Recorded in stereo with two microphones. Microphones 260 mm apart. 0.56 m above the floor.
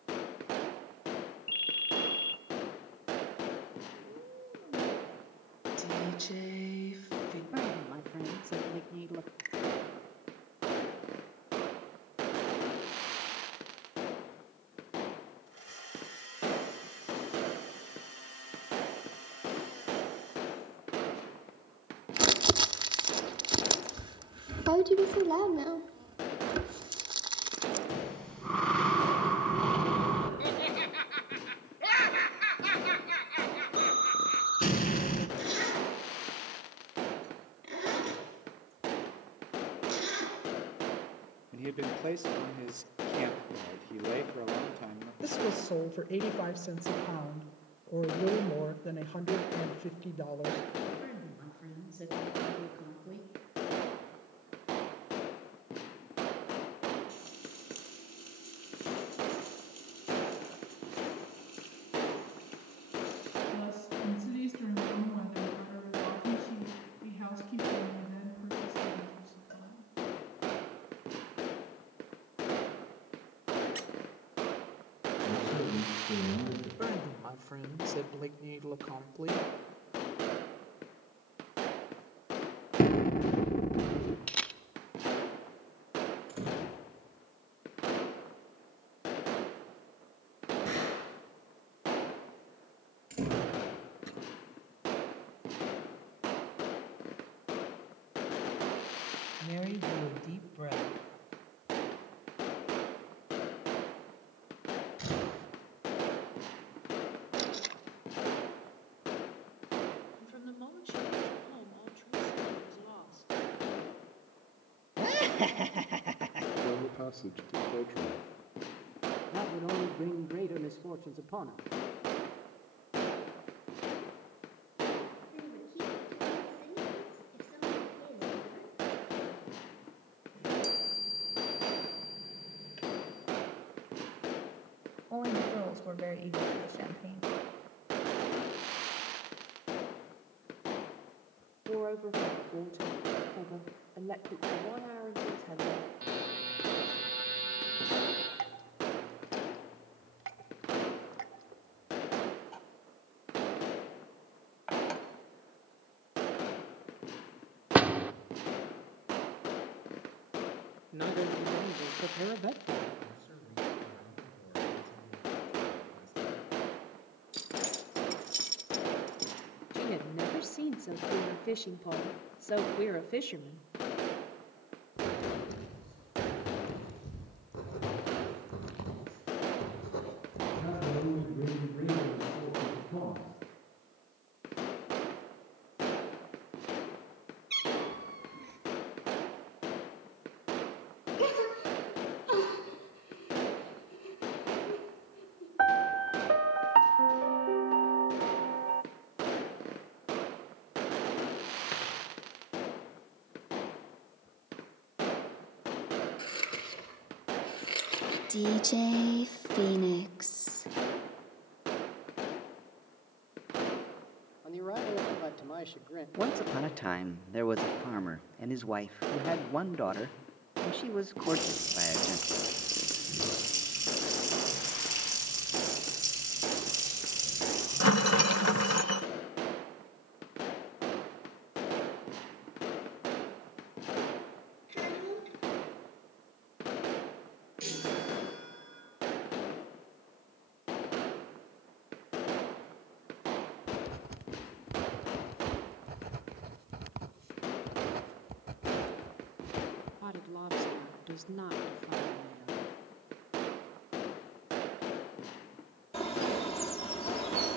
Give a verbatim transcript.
D J Figgy. My friend said like you look. Why would you be so loud now? When he had been placed on his camp bed, he lay for a long time. This was sold for eighty-five cents a pound, or a little more than one hundred fifty dollars. My friend said he would do coffee. My friend said Blakeney Lecompte. Mary drew a deep breath. Down the passage to the bedroom. That would only bring greater misfortunes upon us. Only the girls were very eager for the champagne. Moreover, water, cover, electric for one hour until ten. Neither of the angels prepare a bed for him. She had never seen so queer a fishing pole, so queer a fisherman. D J Phoenix. On the arrival of the hut, to my chagrin. Once upon a time, there was a farmer and his wife who had one daughter, and she was courted by a gentleman. Lobster does not define a man.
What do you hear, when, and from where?
1.5 s a ringtone: 40° left (ahead or behind), 0.5 m
4.0 s a cat meowing: 35° right (ahead or behind), 5 m
5.8 s a woman speaking: 50° left (ahead or behind), 2.5 m
7.5 s a woman speaking: 5° right (ahead or behind), 0.9 m
9.4 s a finger snap: 10° left (ahead or behind), 3.5 m
15.5 s a blender: 70° left (ahead or behind), 2.5 m
22.2 s crumpling: 20° right (ahead or behind), 1.0 m
27.9 s breathing: 5° left (ahead or behind), 4 m
30.4 s laughter: 40° left (ahead or behind), 0.7 m
33.8 s an explosion: 35° left (ahead or behind), 1.7 m
35.4 s a zipper: 50° right (ahead or behind), 6 m
41.5 s a man speaking: 30° right (ahead or behind), 1.0 m
45.2 s a woman speaking: 30° left (ahead or behind), 2.5 m
51.0 s a woman speaking: 5° left (ahead or behind), 9 m
57.1 s frying: 80° left, 8 m
63.5 s a woman speaking: 65° left (ahead or behind), 5 m
69.5 s a cowbell: 80° left, 5.5 m
73.8 s a squeak: 60° right (ahead or behind), 1.4 m
75.2 s a man speaking: 50° left (ahead or behind), 7.5 m
76.8 s a woman speaking: 10° right (ahead or behind), 1.7 m
82.8 s an explosion: 35° left (ahead or behind), 0.8 m
84.3 s a camera shutter: 5° left (ahead or behind), 0.7 m
86.3 s a door slam: 20° right (ahead or behind), 7 m
90.7 s a gunshot: 75° left (ahead or behind), 7.5 m
93.1 s a door slam: 35° right (ahead or behind), 7 m
99.4 s a woman speaking: 30° left (ahead or behind), 2.5 m
105.0 s a camera shutter: 55° left (ahead or behind), 1.8 m
107.4 s tape being pulled: 45° right (ahead or behind), 0.9 m
110.2 s a woman speaking: 65° left (ahead or behind), 2 m
115.0 s laughter: 30° right (ahead or behind), 0.6 m
116.6 s a man speaking: 40° left (ahead or behind), 1.4 m
119.3 s a man speaking: 10° right (ahead or behind), 1.4 m
125.3 s a woman speaking: 35° left (ahead or behind), 9 m
130.3 s a chime: 30° left (ahead or behind), 2.5 m
135.1 s a woman speaking: 10° right (ahead or behind), 3 m
141.7 s a woman speaking: 10° right (ahead or behind), 1.7 m
146.0 s a buzzer: 30° right (ahead or behind), 4.5 m
148.4 s dripping: 55° right (ahead or behind), 1.3 m
152.5 s cutlery clinking: centre (ahead or behind), 2 m
157.8 s a door slam: 5° right (ahead or behind), 0.6 m
160.9 s a man speaking: 45° right (ahead or behind), 1.0 m
163.0 s a man speaking: 85° left, 7 m
167.3 s keys jangling: 50° right (ahead or behind), 1.4 m
169.7 s a woman speaking: 40° left (ahead or behind), 1.0 m
175.0 s writing: 90° left, 8 m
180.6 s a man speaking: 40° left (ahead or behind), 9 m
187.5 s a cat meowing: 40° right (ahead or behind), 2.5 m
191.2 s a gasp: 85° left, 4.5 m
195.6 s a piano: 75° right (ahead or behind), 0.7 m
201.7 s a dropped coin: 40° left (ahead or behind), 7.5 m
206.2 s scissors: 20° left (ahead or behind), 5 m
208.3 s a woman speaking: 15° left (ahead or behind), 0.7 m
214.4 s a man speaking: 20° left (ahead or behind), 1.0 m
216.2 s a man speaking: 5° left (ahead or behind), 0.7 m
221.3 s a running tap: 10° right (ahead or behind), 7 m
227.8 s a rattle: 80° left, 0.5 m
234.7 s a child speaking: 25° right (ahead or behind), 5.5 m
237.6 s a chime: 35° right (ahead or behind), 9.5 m
243.7 s writing: 40° right (ahead or behind), 0.7 m
250.0 s a woman speaking: 55° right (ahead or behind), 1.0 m
255.9 s a bird: 25° left (ahead or behind), 0.9 m